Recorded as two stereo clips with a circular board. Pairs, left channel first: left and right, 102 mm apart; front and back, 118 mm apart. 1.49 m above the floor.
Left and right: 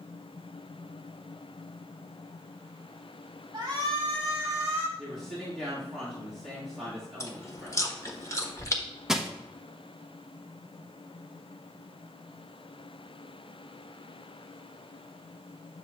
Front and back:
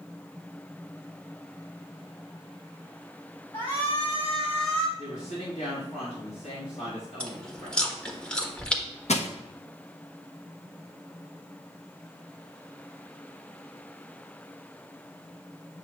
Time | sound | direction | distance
3.5 | a shout | 40° right | 3 m
5.0 | a woman speaking | 5° left | 4 m
7.2 | chewing | 75° left | 1.2 m
9.1 | crushing | 5° right | 1.0 m